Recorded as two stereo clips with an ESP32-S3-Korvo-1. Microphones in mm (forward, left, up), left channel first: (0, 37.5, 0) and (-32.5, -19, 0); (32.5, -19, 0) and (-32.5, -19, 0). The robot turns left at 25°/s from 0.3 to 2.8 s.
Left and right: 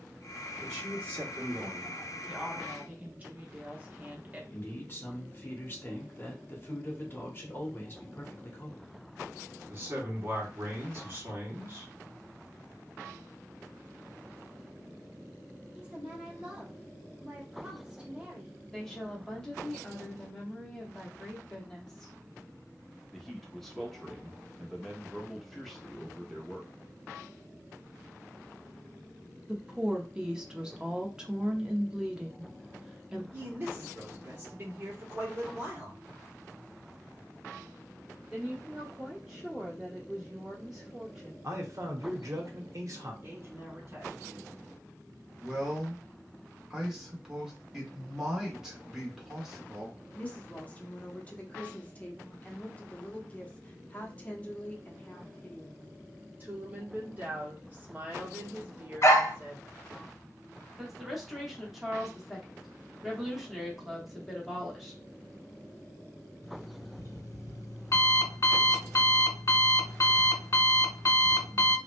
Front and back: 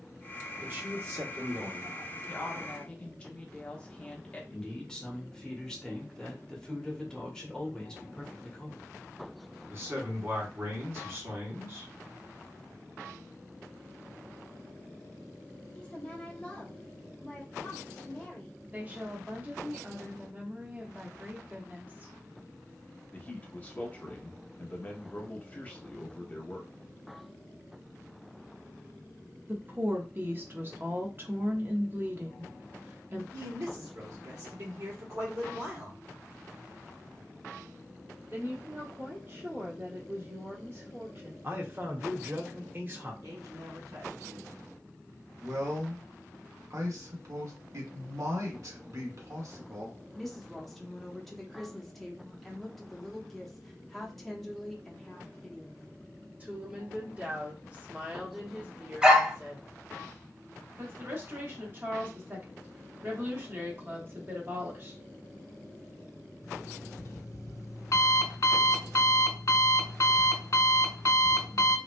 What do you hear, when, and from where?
0.6 s a man speaking: 140° right, 1.5 m; by 2.1 s straight behind, 1.5 m
2.3 s a woman speaking: 50° right, 0.8 m; by 4.4 s 65° right, 0.8 m
4.5 s a man speaking: 65° left, 0.9 m
9.7 s a man speaking: 155° right, 1.8 m
15.8 s a woman speaking: 60° right, 1.3 m
18.7 s a woman speaking: 140° left, 1.0 m
23.1 s a man speaking: 20° right, 0.6 m
29.5 s a woman speaking: 170° left, 0.7 m
33.3 s a man speaking: 155° right, 1.8 m
38.3 s a woman speaking: 165° left, 1.5 m
41.4 s a man speaking: 135° right, 1.0 m
43.2 s a man speaking: 165° right, 1.8 m
45.4 s a man speaking: 160° left, 1.1 m
50.1 s a woman speaking: 80° left, 0.8 m
56.4 s a woman speaking: 135° right, 1.1 m
59.0 s a dog barking: 105° left, 0.9 m
60.8 s a woman speaking: 150° left, 1.1 m
66.4 s an alarm clock: 25° left, 1.1 m